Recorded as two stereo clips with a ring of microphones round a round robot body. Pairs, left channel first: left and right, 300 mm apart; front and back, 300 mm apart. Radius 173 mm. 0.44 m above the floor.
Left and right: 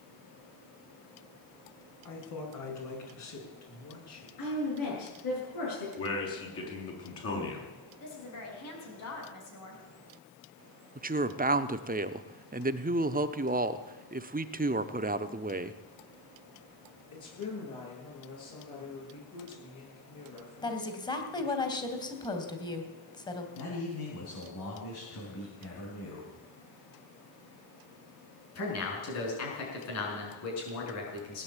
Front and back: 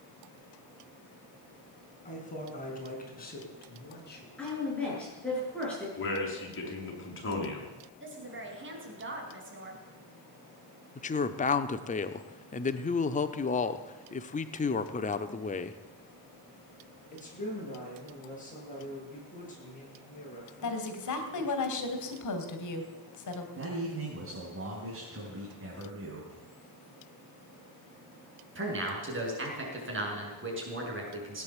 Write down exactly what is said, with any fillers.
I thought I'd like to sit and watch you. I'm mixed. Of course it... Where is he getting the plutonium? This is a very handsome dog, Miss North. But you are bound to fail, and then who will help you all if we too are put out of the way? It's ruined I am unless somebody puts me nearer. That is exactly what I should have supposed of you. Settled. That evening was the longest Toby ever knew. Turn now to those affective phenomena which more directly concern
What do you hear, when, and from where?
2.0 s a man speaking: 65° left, 6 m; by 4.4 s 55° left, 6.5 m
4.4 s a woman speaking: 85° left, 8 m
6.0 s a man speaking: 50° left, 5.5 m
8.0 s a woman speaking: 130° left, 5 m
10.9 s a woman speaking: 50° right, 0.9 m
17.1 s a woman speaking: 65° left, 10 m
20.6 s a woman speaking: 15° left, 3 m
23.6 s a man speaking: 135° left, 4.5 m
28.6 s a man speaking: 130° left, 6 m